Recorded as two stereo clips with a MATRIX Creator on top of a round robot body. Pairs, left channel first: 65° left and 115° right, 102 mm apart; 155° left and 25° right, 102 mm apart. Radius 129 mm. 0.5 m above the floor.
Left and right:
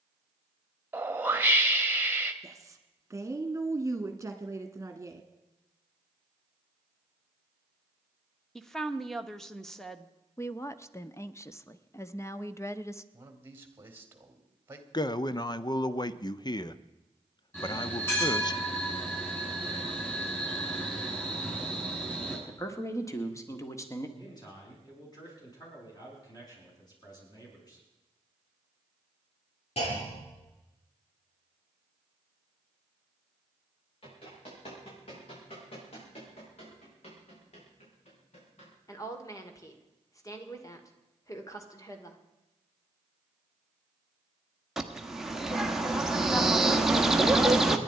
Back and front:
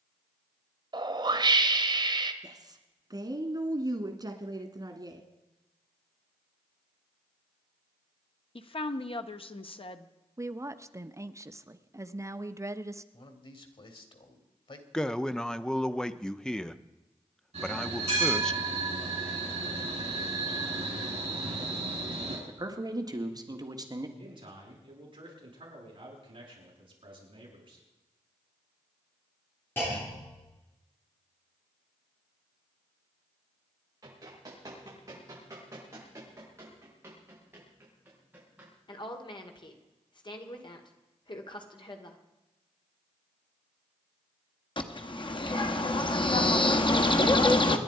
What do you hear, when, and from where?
0.9 s a whoosh: 45° right, 1.4 m
2.4 s a woman speaking: 50° right, 1.7 m
8.6 s a woman speaking: 150° left, 1.1 m
10.4 s a woman speaking: 20° left, 1.0 m
13.1 s a man speaking: straight behind, 2 m
14.9 s a man speaking: 75° left, 0.8 m
17.5 s a bell: 5° right, 7.5 m
22.5 s a man speaking: 15° left, 1.6 m
24.2 s a man speaking: 15° left, 7 m
29.8 s a clunk: 90° left, 9.5 m
34.0 s running footsteps: 35° left, 10 m; by 38.7 s 55° left, 6.5 m
38.9 s a woman speaking: 120° left, 2 m
44.8 s a bird: 160° left, 1.4 m